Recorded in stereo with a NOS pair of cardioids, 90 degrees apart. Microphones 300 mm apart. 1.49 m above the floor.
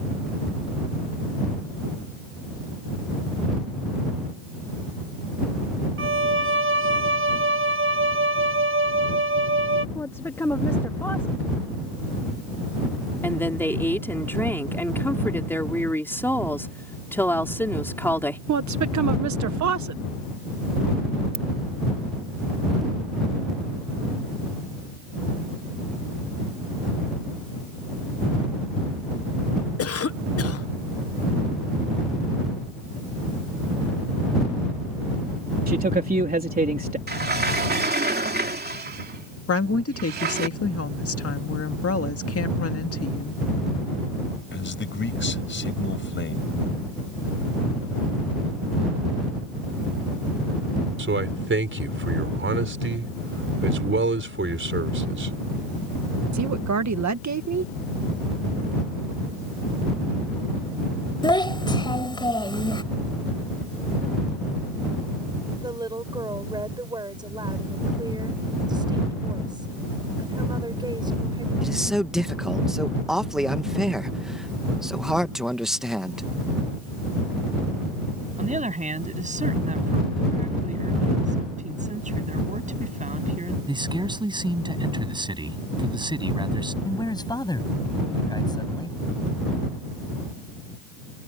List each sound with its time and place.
6.0 s a violin: 40° right
9.9 s a woman speaking: 10° left
13.2 s a woman speaking: 5° left
18.5 s a woman speaking: 70° right
21.3 s a ringtone: 30° right
29.8 s a cough: 50° left
35.7 s a man speaking: 30° right
37.1 s a sliding door: 35° right
39.5 s a woman speaking: 50° left
44.5 s a man speaking: 40° left
51.0 s a man speaking: 40° right
56.3 s a woman speaking: 65° right
61.2 s a child speaking: 15° left
65.6 s a woman speaking: 15° right
71.6 s a man speaking: straight ahead
78.4 s a woman speaking: 25° right
83.7 s a man speaking: 15° right
86.8 s a man speaking: 15° left